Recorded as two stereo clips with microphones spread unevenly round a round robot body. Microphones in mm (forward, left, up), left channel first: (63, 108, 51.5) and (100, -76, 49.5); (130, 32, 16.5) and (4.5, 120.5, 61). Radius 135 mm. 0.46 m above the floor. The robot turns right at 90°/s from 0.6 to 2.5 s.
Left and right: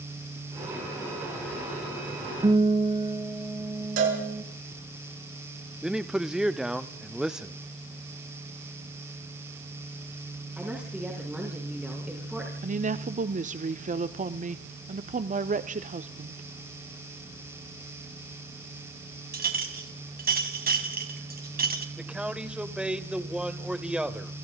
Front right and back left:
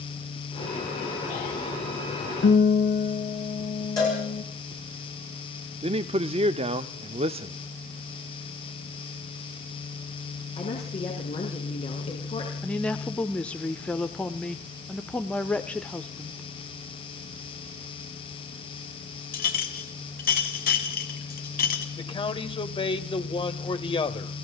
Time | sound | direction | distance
2.4 | a guitar | 20° right | 3 m
4.0 | a cowbell | 105° right | 6 m
5.8 | a man speaking | 160° right | 0.8 m
10.6 | a woman speaking | 5° left | 5.5 m
12.6 | a woman speaking | 95° right | 1.0 m
19.3 | a clink | 40° right | 3 m
22.0 | a man speaking | 5° left | 2.5 m